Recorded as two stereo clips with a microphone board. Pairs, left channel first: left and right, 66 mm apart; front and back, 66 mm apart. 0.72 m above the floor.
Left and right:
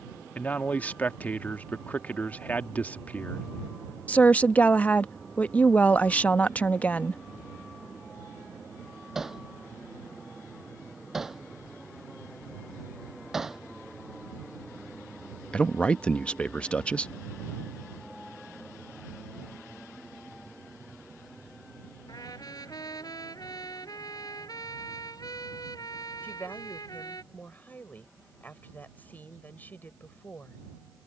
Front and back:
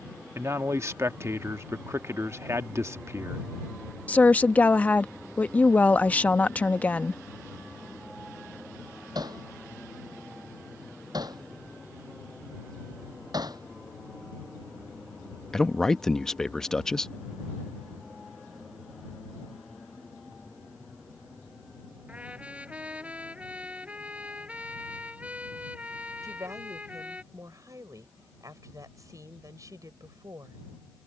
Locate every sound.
0.3 s a man speaking: 150° left
4.1 s a woman speaking: 45° left
9.2 s hammering: 175° right
15.5 s a man speaking: 70° left
22.1 s a trumpet: 110° left
26.2 s a woman speaking: 150° left